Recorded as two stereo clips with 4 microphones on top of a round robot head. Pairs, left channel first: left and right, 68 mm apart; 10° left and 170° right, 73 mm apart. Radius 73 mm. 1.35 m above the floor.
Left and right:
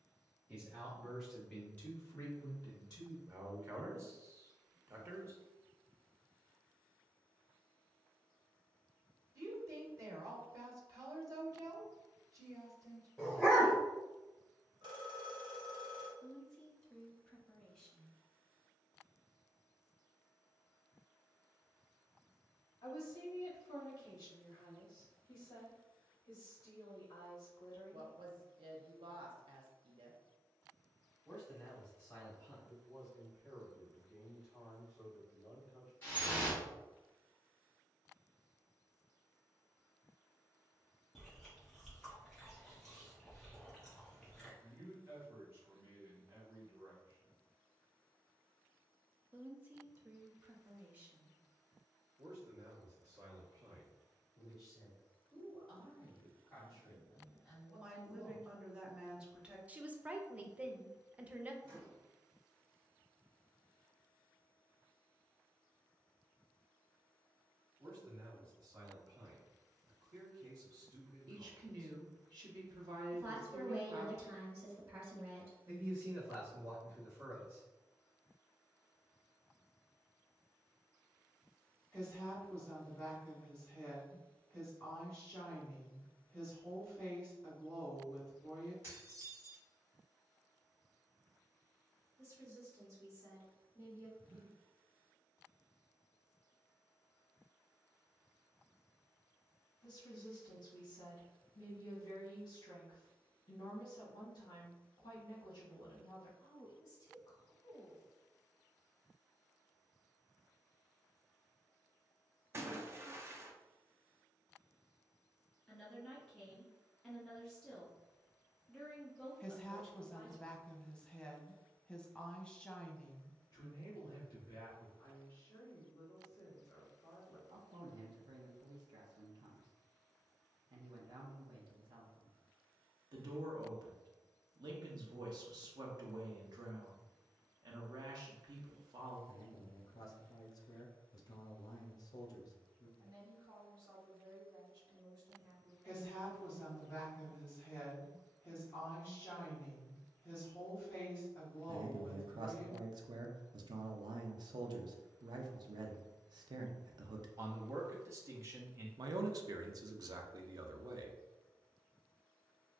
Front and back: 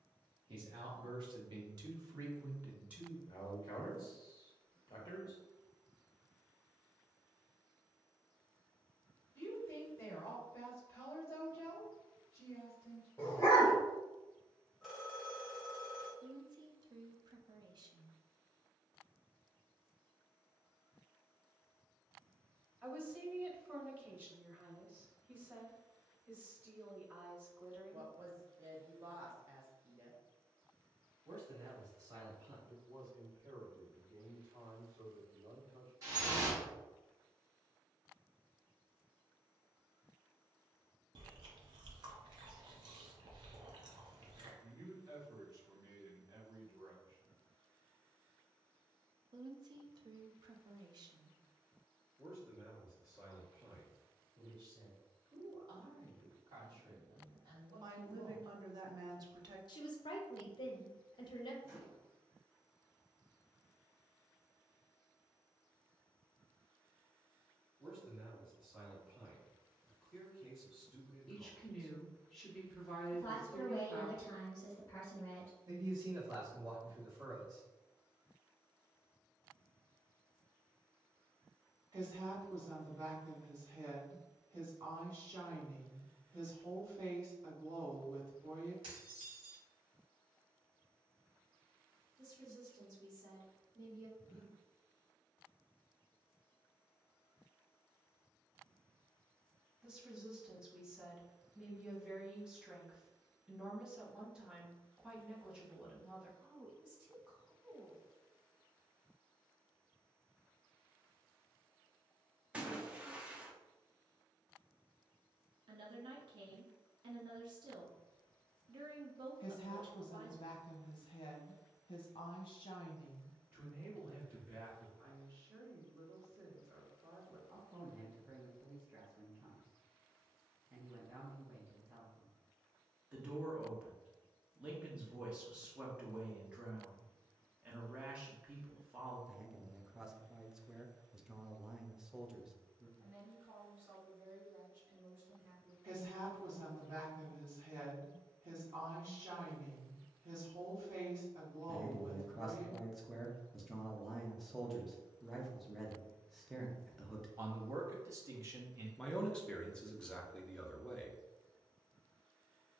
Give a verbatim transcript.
His outbursts had been too frequent and too... Cards? Doctors? Do you think they are all fast colors, Ojo? She asked him. Fluency through preparation. I was saving it for an occasion, Your Highness, he said, his steely eyes glittering. What was it he lost? Asked Edith. Worse than that was the silent hunt. It was imperative to gain time so that the untouched... Mute efforts were made in every direction. Fluency through preparation. Worse than that was the silent pine. Which said, "Who are you, Carshriven, and what's I'm living wrong? Under that man's protection." She was frightfully thin, and her neck... Worse than that was the silent pine. A clear case of stupid incompetence. Each canoe should be provided with flasks were away at other times, as the parson read. Maybe you've seen the flask when walking through the furrows. His hat was on the back of his head, his eyes shining, his whole face aglow with boyish... This resistance, we said, may be a... This resistance, we said, may be of varying strength, enormous at one time, quite negligible at another. Oh, it was too cold. Another night came, and another still. During both his hat was on the back of his head, his eyes shining. To enable him to bat with... I assure you little sins are far less... I'll phone him to bring the police dresser and trunks. And he went down on the way to the telephone. The door opened. Lincoln's voice was swept away and drowned, and a rash of people followed. The hangman across Hyde Square was drawn a line of soldiers. And then he called himself a very wretched and most unhappy... His hat was on the back of his head, his eyes shining, his whole face aglow with... The hangman across Hyde Square was drawn a line of soldiers, rifles ready, staring at the hotel. On the work of distinction in... My own experience is exactly the other way.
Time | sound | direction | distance
0.5 | a man speaking | 160° right | 1.4 m
3.3 | a man speaking | 40° right | 0.7 m
9.3 | a woman speaking | 50° right | 1.0 m
13.2 | a dog barking | 15° left | 0.7 m
14.8 | a phone ringing | 85° right | 0.6 m
16.2 | a woman speaking | 170° left | 0.6 m
22.8 | a woman speaking | 120° left | 1.3 m
27.9 | a woman speaking | 105° right | 0.5 m
31.2 | a man speaking | 160° left | 1.8 m
32.7 | a man speaking | 175° right | 1.4 m
36.0 | dripping | 150° left | 1.3 m
41.1 | chewing | 175° left | 0.7 m
44.6 | a man speaking | 140° right | 1.2 m
49.3 | a woman speaking | 155° right | 0.5 m
52.2 | a man speaking | 100° right | 1.1 m
54.4 | a man speaking | straight behind | 2.0 m
57.8 | a woman speaking | 165° right | 0.7 m
59.7 | a woman speaking | 20° right | 0.5 m
61.6 | a microwave | 100° right | 1.2 m
67.8 | a man speaking | 95° right | 1.5 m
71.3 | a woman speaking | 80° right | 0.9 m
73.1 | a woman speaking | 45° right | 1.1 m
75.7 | a man speaking | 140° right | 1.2 m
81.9 | a woman speaking | 165° left | 2.0 m
88.8 | dishes clattering | 155° right | 0.8 m
92.2 | a woman speaking | 140° right | 1.4 m
94.2 | breathing | 140° right | 1.7 m
99.8 | a woman speaking | 110° left | 1.0 m
106.4 | a woman speaking | 120° left | 1.6 m
112.5 | a splash | 105° right | 0.6 m
115.7 | a woman speaking | 175° left | 0.6 m
119.4 | a woman speaking | 15° left | 0.6 m
123.5 | a man speaking | 135° left | 1.3 m
125.0 | a woman speaking | 150° left | 1.3 m
127.5 | a man speaking | 100° right | 0.6 m
133.1 | a man speaking | 100° right | 0.8 m
139.3 | a man speaking | 105° left | 0.6 m
143.0 | a woman speaking | 105° right | 1.3 m
145.8 | a woman speaking | 160° left | 1.3 m
151.7 | a man speaking | 80° right | 0.5 m
157.4 | a man speaking | 130° right | 0.6 m
159.0 | a man speaking | 70° right | 0.5 m